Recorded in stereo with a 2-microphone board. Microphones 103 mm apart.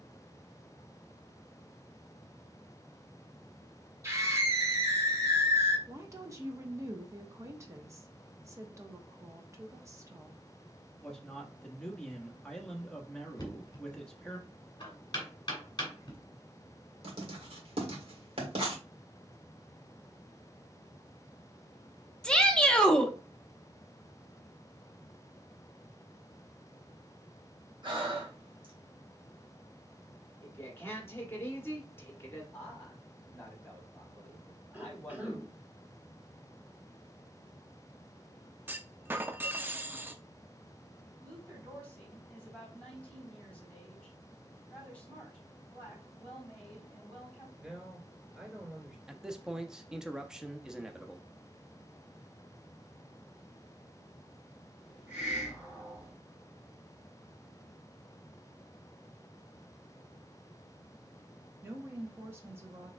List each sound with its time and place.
4.0 s a scream: 25° right (ahead or behind), 1.8 m
5.9 s a woman speaking: 30° right (ahead or behind), 0.8 m
11.0 s a man speaking: 10° left (ahead or behind), 1.0 m
13.4 s knocking: 40° left (ahead or behind), 2 m
17.0 s writing: 60° right (ahead or behind), 1.8 m
22.2 s a shout: 10° left (ahead or behind), 0.8 m
27.8 s breathing: 50° right (ahead or behind), 1.6 m
30.4 s a woman speaking: 20° left (ahead or behind), 1.8 m
32.5 s a man speaking: 5° left (ahead or behind), 3 m
34.7 s a cough: 15° right (ahead or behind), 1.4 m
38.7 s a clunk: 20° right (ahead or behind), 0.5 m
41.2 s a woman speaking: 10° left (ahead or behind), 3.5 m
47.6 s a man speaking: 10° right (ahead or behind), 2.5 m
49.1 s a man speaking: 5° right (ahead or behind), 0.6 m
54.8 s a hiss: 10° right (ahead or behind), 3 m
61.6 s a woman speaking: 20° right (ahead or behind), 0.8 m